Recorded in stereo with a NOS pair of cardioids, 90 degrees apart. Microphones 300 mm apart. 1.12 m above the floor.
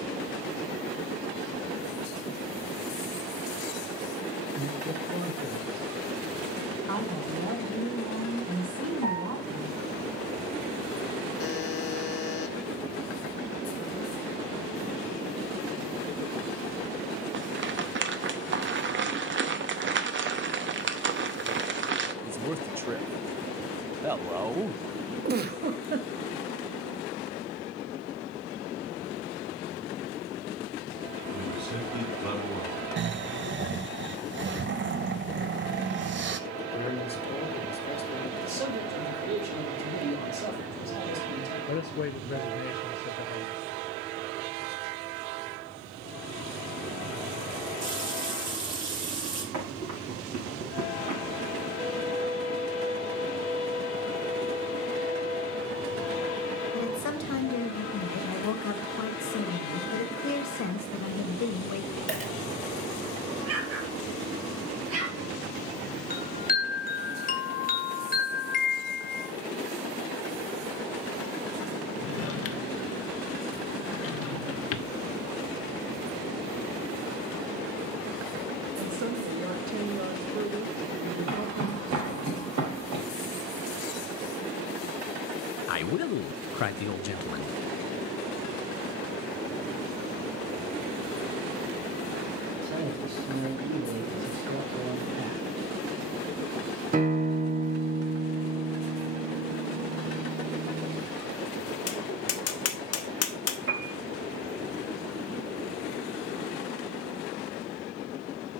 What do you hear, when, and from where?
4.5 s a man speaking: 30° right, 2.5 m
6.9 s a woman speaking: 55° right, 3.5 m
9.0 s a piano: 65° right, 4 m
11.4 s a buzzer: 50° left, 1.1 m
17.3 s a rattle: 40° right, 0.9 m
22.2 s a man speaking: 10° right, 0.5 m
25.2 s a giggle: 35° right, 0.8 m
31.3 s a man speaking: 65° right, 4.5 m
33.0 s snoring: 40° right, 0.8 m
36.7 s a man speaking: 20° left, 1.5 m
38.4 s a man speaking: 65° right, 4 m
41.7 s a man speaking: 35° left, 0.7 m
47.8 s a running tap: 60° right, 4.5 m
49.5 s running footsteps: 70° right, 4 m
51.8 s a violin: 15° right, 1.8 m
56.7 s a woman speaking: 65° left, 1.6 m
62.1 s a dropped coin: 25° right, 3.5 m
63.5 s an explosion: 55° right, 2.5 m
66.1 s a chime: 30° left, 1.6 m
72.0 s a drawer: 55° left, 0.9 m
78.8 s a woman speaking: 50° right, 1.8 m
81.3 s footsteps: 65° right, 4.5 m
85.7 s a man speaking: 65° left, 0.5 m
92.6 s a man speaking: 65° right, 3 m
96.9 s a guitar: 30° right, 1.4 m
101.9 s tapping: 60° left, 1.1 m
103.7 s a piano: 40° right, 3 m